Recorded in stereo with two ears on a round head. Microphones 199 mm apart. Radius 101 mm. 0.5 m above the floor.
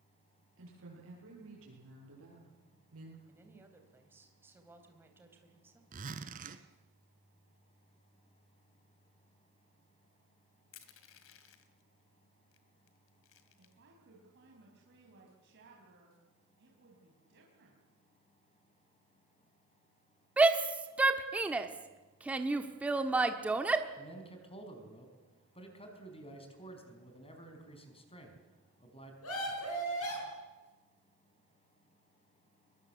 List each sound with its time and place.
0.6 s a woman speaking: 60° right (ahead or behind), 10 m; by 3.2 s 70° right (ahead or behind), 11.5 m
3.3 s a woman speaking: 10° right (ahead or behind), 3.5 m
5.9 s a zipper: 35° right (ahead or behind), 1.4 m
10.7 s crushing: 65° left (ahead or behind), 2.0 m
13.6 s a woman speaking: 50° right (ahead or behind), 4 m
20.4 s a shout: 5° right (ahead or behind), 1.3 m
24.0 s a man speaking: 25° left (ahead or behind), 4.5 m
29.2 s a scream: 75° left (ahead or behind), 4.5 m